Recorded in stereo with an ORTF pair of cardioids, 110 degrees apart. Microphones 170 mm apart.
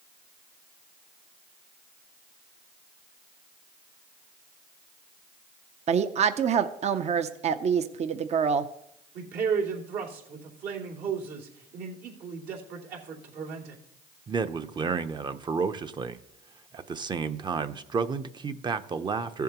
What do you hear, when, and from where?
5.9 s a woman speaking: 40° right, 0.7 m
9.2 s a man speaking: 70° right, 3 m
14.3 s a man speaking: 25° right, 0.7 m